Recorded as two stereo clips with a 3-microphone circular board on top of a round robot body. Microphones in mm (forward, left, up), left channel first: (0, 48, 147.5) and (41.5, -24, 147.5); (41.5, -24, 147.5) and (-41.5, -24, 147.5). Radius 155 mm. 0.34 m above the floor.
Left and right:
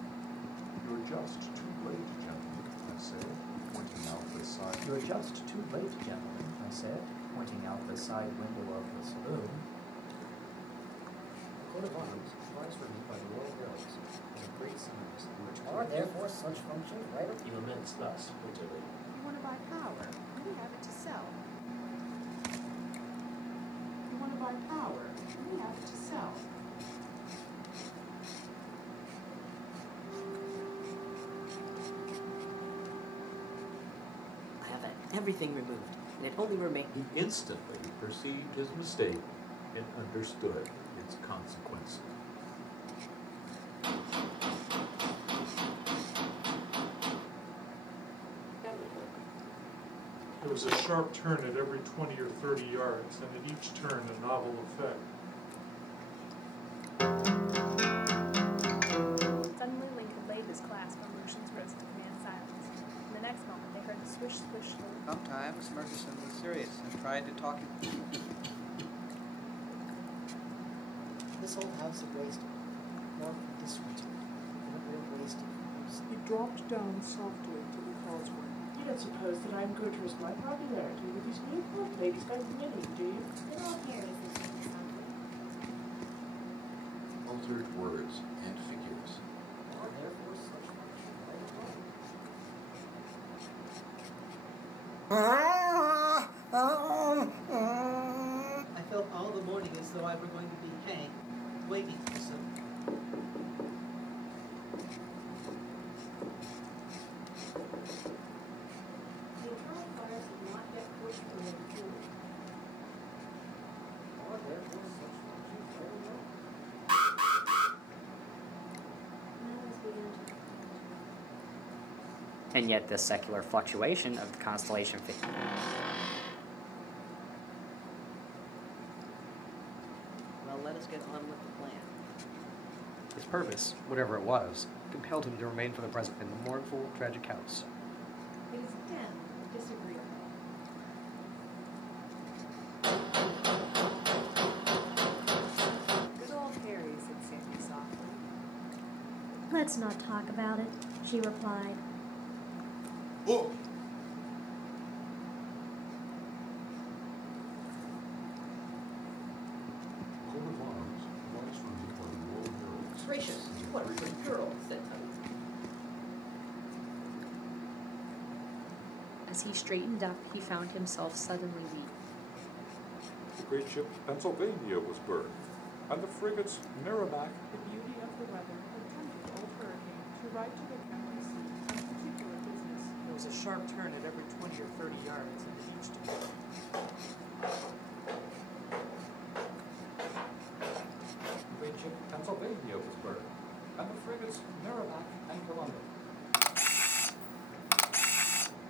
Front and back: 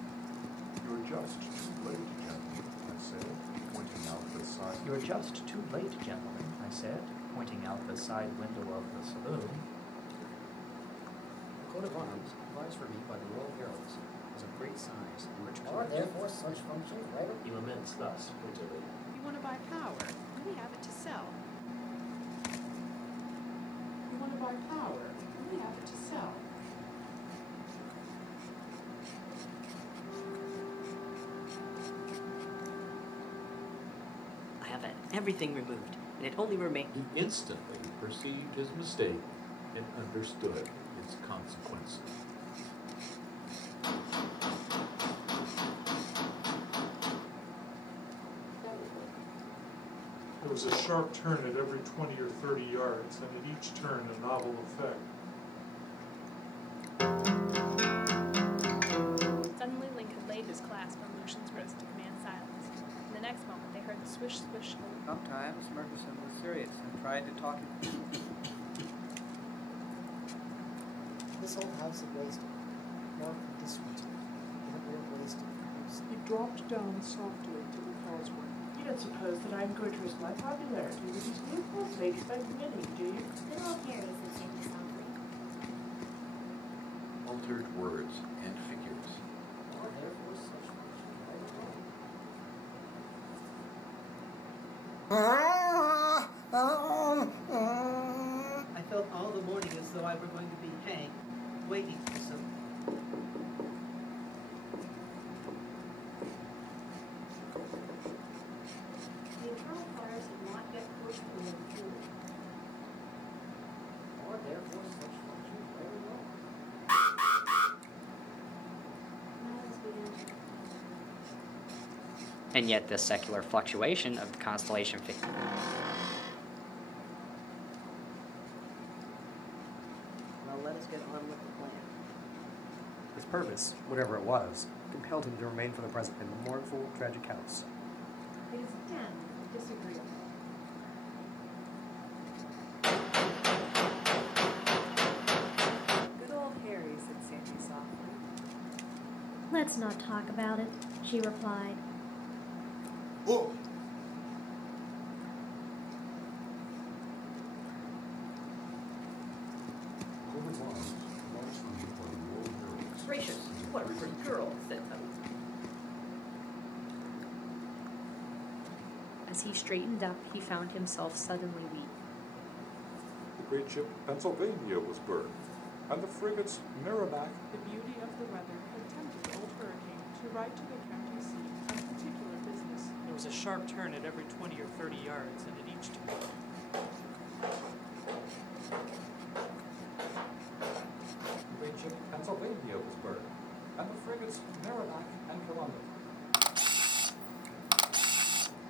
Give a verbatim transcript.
You're just too late, gentlemen, I said, pointing out the side... You're just too late, gentlemen, I said, pointing out the side window of the saloon. The coat of arms, devised for me by the Royal Heralds, is of great size and rich color. Are therefore such functions right? He laments thus bitterly. You want to buy power? We have it to sell. You want to buy power? We have it to sell. I have had everything removed, and it only remained. He instantly perceived his mistake and understood its consequences. There was a sharp turn at every twenty or thirty yards, and at each turn a novel effect. Suddenly Lincoln laid his clasp on Lucian's wrist to command silence. In the next moment they heard the swish, swish, swish. Sometimes Murchison was serious and tried to talk him. This whole house is wasted. More from this winter. Real wasted. He dropped down softly to the causeway. You don't suppose that I'm going to risk my popularity with these new old ladies by committing, do you? They're all here, isn't it, Miss Humphrey? Altered words and figures. Are therefore such I felt all the morning as though I were going to be hanged, waiting for some. And yet this secular fluctuation of the constellation figure. Well, let us get on with the plan. His purpose, whatever it was, compelled him to remain for the present in the mournful, tragic house. It is again disagreeable. Good old Harry, said Sandy softly. Let's not talk about it, she replied. Oh. Coat of arms, devised for me by the Royal Heralds. Gracious, what a pretty girl, said Toad. As he straightened up, he found himself suddenly weak. The great ship Pennsylvania was burned, and the frigates Merrimack. The beauty of the weather had tempted old Hurricane to ride to the county seat on particular business. There was a sharp turn at every twenty or thirty yards, and at each turn. The great ship Pennsylvania was burned, and the frigates Merrimack and Columbia.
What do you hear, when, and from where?
0.8 s a man speaking: 135° left, 1.8 m
4.8 s a man speaking: 100° right, 2 m
11.6 s a man speaking: 85° right, 2.0 m
15.6 s a man speaking: 20° right, 2.5 m
17.4 s a man speaking: 75° right, 5.5 m
19.1 s a woman speaking: 85° right, 1.1 m
24.1 s a woman speaking: 20° right, 3.5 m
30.0 s a flute: 60° right, 3 m
34.6 s a man speaking: 75° right, 1.4 m
36.9 s a man speaking: 160° left, 1.7 m
43.8 s a gunshot: 35° right, 0.7 m
48.6 s a drawer: 30° left, 0.7 m
50.4 s a man speaking: 45° right, 4 m
57.0 s a guitar: 60° left, 1.1 m
59.6 s a woman speaking: 95° left, 1.2 m
65.1 s a man speaking: 45° left, 1.3 m
67.8 s a cough: 60° right, 5 m
71.4 s a man speaking: 40° right, 1.7 m
76.1 s a woman speaking: 70° left, 0.9 m
78.8 s a woman speaking: 75° right, 4 m
83.5 s a woman speaking: 90° right, 4 m
87.3 s a man speaking: 70° right, 2.5 m
89.7 s a man speaking: 30° right, 3 m
95.1 s crying: 25° right, 0.7 m
98.7 s a man speaking: 70° right, 3 m
102.9 s knocking: 170° right, 1.8 m
109.4 s a woman speaking: 85° right, 4 m
114.2 s a man speaking: 100° right, 2 m
116.9 s an alarm: 65° right, 6 m
119.4 s a woman speaking: 80° right, 4.5 m
122.5 s a man speaking: 70° right, 1.0 m
125.2 s a cupboard door: 175° right, 1.4 m
130.4 s a man speaking: 160° right, 1.3 m
133.2 s a man speaking: 45° left, 1.1 m
138.5 s a woman speaking: 65° right, 5.5 m
142.8 s a gunshot: 85° right, 1.0 m
146.2 s a woman speaking: 120° right, 2.0 m
149.5 s a woman speaking: 45° right, 1.0 m
153.3 s a shout: 140° right, 2.5 m
160.2 s a man speaking: 40° right, 2.5 m
163.1 s a man speaking: 65° right, 2 m
169.3 s a woman speaking: 40° right, 1.2 m
173.4 s a man speaking: 160° left, 1.6 m
177.5 s a woman speaking: 100° right, 1.4 m
183.1 s a man speaking: 90° right, 1.5 m
186.1 s footsteps: 165° left, 1.6 m; by 191.4 s 135° right, 4 m
191.5 s a man speaking: 125° right, 3.5 m
196.3 s a camera shutter: straight behind, 0.7 m